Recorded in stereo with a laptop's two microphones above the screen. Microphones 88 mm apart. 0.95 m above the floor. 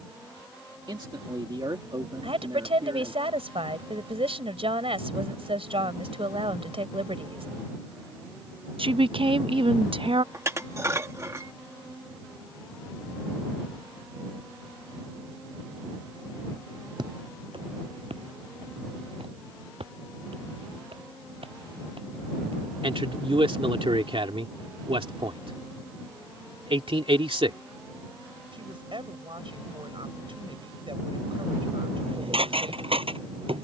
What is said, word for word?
Instantly, the earth opened. I had to pretend to be satisfied, for the position of John S. wasn't so strong as to allow him to take liberties. She became even terrible. Entered U S Military Academy, West Point. eighteen eighty-six. She was ever watching for an opportunity that would encourage her to pull it.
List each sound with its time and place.
0.9 s a man speaking: 55° right (ahead or behind)
2.2 s a woman speaking: 85° right
8.8 s a woman speaking: 70° right (ahead or behind)
10.3 s dishes clattering: 30° right (ahead or behind)
17.0 s footsteps: 55° right (ahead or behind); by 22.7 s 75° right (ahead or behind)
22.8 s a man speaking: 75° right (ahead or behind)
28.5 s a woman speaking: 65° right (ahead or behind)
31.9 s dishes clattering: 75° right (ahead or behind)